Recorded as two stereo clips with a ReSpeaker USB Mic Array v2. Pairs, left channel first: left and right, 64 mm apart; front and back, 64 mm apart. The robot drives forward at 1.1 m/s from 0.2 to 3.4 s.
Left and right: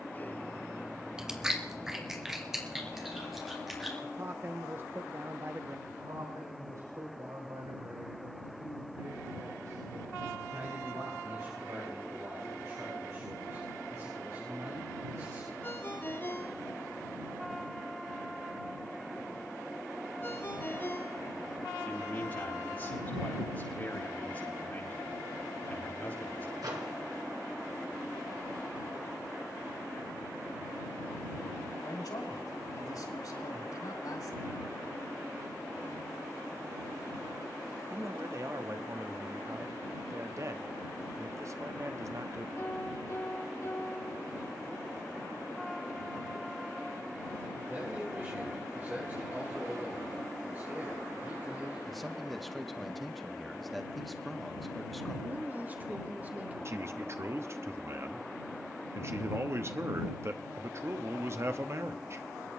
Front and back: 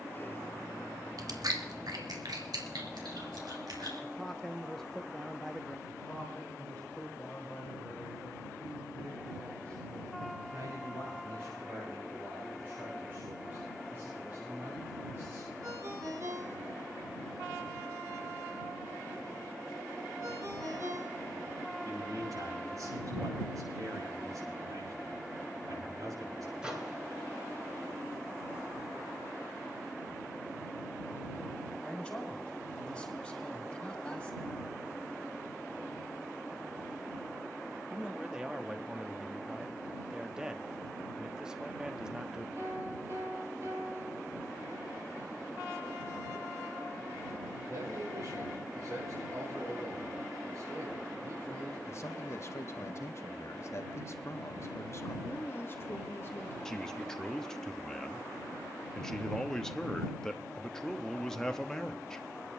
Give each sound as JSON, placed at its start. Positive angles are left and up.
{"t": 1.2, "sound": "chewing", "azimuth_deg": -170, "distance_m": 1.4}
{"t": 4.0, "sound": "a man speaking", "azimuth_deg": -80, "distance_m": 0.6}
{"t": 5.9, "sound": "a man speaking", "azimuth_deg": -75, "distance_m": 6.0}
{"t": 10.5, "sound": "a man speaking", "azimuth_deg": -125, "distance_m": 6.0}
{"t": 15.6, "sound": "a ringtone", "azimuth_deg": 145, "distance_m": 5.0}
{"t": 21.9, "sound": "a man speaking", "azimuth_deg": 155, "distance_m": 9.0}
{"t": 26.6, "sound": "a microwave", "azimuth_deg": -105, "distance_m": 3.0}
{"t": 31.8, "sound": "a man speaking", "azimuth_deg": 75, "distance_m": 4.0}
{"t": 37.9, "sound": "a man speaking", "azimuth_deg": -105, "distance_m": 0.9}
{"t": 42.6, "sound": "a piano", "azimuth_deg": 135, "distance_m": 7.5}
{"t": 47.7, "sound": "a man speaking", "azimuth_deg": -145, "distance_m": 6.5}
{"t": 51.9, "sound": "a man speaking", "azimuth_deg": 0, "distance_m": 1.1}
{"t": 55.2, "sound": "a woman speaking", "azimuth_deg": -35, "distance_m": 1.4}
{"t": 56.6, "sound": "a man speaking", "azimuth_deg": -80, "distance_m": 0.9}